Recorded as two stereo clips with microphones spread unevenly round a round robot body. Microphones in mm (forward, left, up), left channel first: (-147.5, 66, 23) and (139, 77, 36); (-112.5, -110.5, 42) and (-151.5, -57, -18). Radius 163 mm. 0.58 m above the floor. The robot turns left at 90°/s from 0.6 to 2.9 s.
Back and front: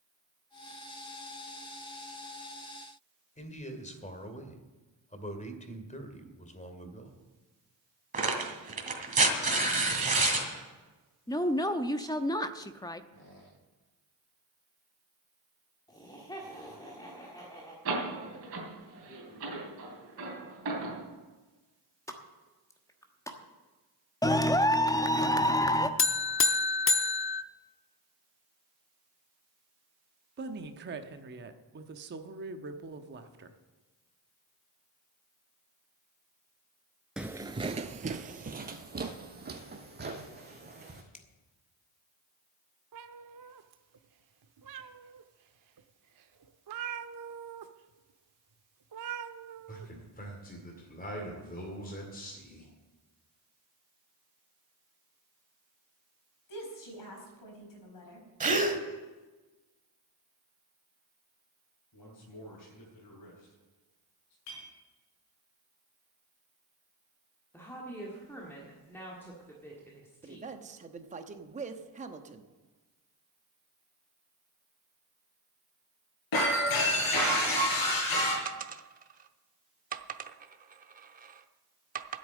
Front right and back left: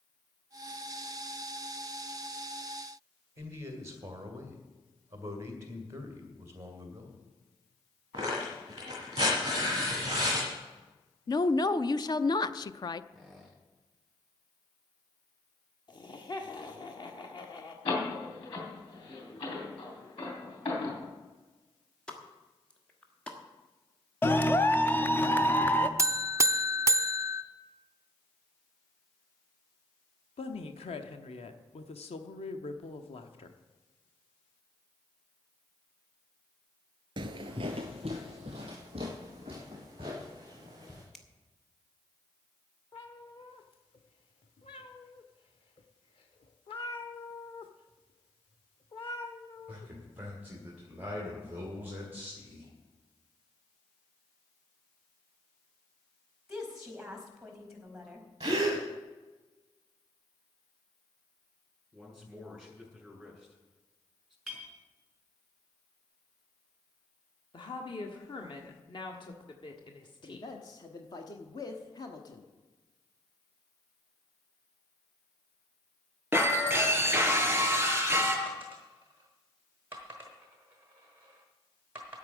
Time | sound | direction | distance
3.4 | a man speaking | 120° left | 2.0 m
8.1 | tearing paper | 65° left | 2 m
11.3 | a woman speaking | 135° right | 0.6 m
13.1 | a squeak | 140° right | 6.5 m
15.9 | laughter | 105° right | 1.5 m
17.9 | a door slam | 50° right | 3 m
22.1 | a pop | 115° left | 1.4 m
24.2 | a clap | 130° left | 0.6 m
26.0 | a buzzer | 135° left | 0.7 m
30.4 | a woman speaking | 40° right | 0.9 m
37.2 | footsteps | 80° left | 0.5 m
41.1 | a finger snap | 135° left | 1.4 m
42.9 | a cat meowing | 30° right | 0.7 m
49.7 | a man speaking | 130° left | 2.5 m
56.5 | a woman speaking | 165° right | 4.5 m
58.4 | a gasp | 65° left | 1.3 m
61.9 | a man speaking | 140° right | 6 m
64.5 | a clink | 145° right | 5 m
67.5 | a woman speaking | 100° right | 1.6 m
70.2 | a man speaking | 35° left | 1.1 m
76.3 | breaking glass | 170° right | 4 m
78.5 | a dropped coin | 65° left | 0.8 m